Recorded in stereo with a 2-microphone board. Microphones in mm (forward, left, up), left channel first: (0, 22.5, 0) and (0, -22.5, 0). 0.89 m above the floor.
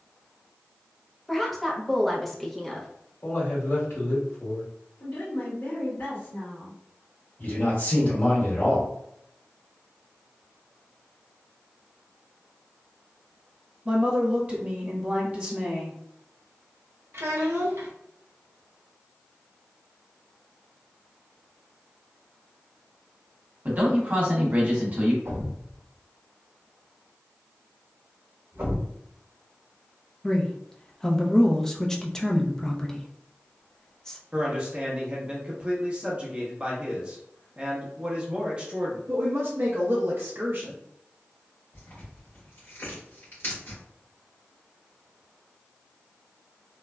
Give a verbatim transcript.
Perhaps that bull I was speaking of. All I have left to live for. I'm doing my very best now. You do not seem to mind it at all. My mother looked at me in blank dismay. Colonel? But don't you cross any bridges until you... Three of the rules which determine property. Her understanding had been completely subjugated by his, and what is more extraordinary... But we must make a little excursion.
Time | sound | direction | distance
1.3 | a woman speaking | centre (ahead or behind) | 0.6 m
3.2 | a man speaking | 60° left (ahead or behind) | 2.0 m
5.0 | a woman speaking | 45° left (ahead or behind) | 1.6 m
7.4 | a man speaking | 30° left (ahead or behind) | 1.7 m
13.8 | a woman speaking | 30° right (ahead or behind) | 1.0 m
17.1 | a child speaking | 75° right (ahead or behind) | 0.8 m
23.6 | a man speaking | 40° right (ahead or behind) | 1.1 m
25.2 | a thud | 55° right (ahead or behind) | 1.1 m
30.2 | a man speaking | 10° left (ahead or behind) | 0.5 m
34.3 | a man speaking | 25° right (ahead or behind) | 0.8 m
39.1 | a woman speaking | 50° right (ahead or behind) | 0.6 m
41.7 | tearing paper | 55° left (ahead or behind) | 1.5 m